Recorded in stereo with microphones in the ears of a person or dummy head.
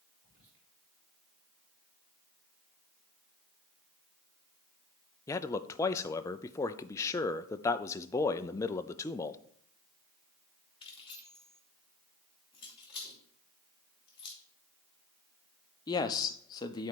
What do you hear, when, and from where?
0.2 s whispering: 35° right (ahead or behind), 6.5 m
5.3 s a man speaking: 15° left (ahead or behind), 0.6 m
10.8 s keys jangling: 30° left (ahead or behind), 2 m
15.9 s a man speaking: 20° left (ahead or behind), 0.9 m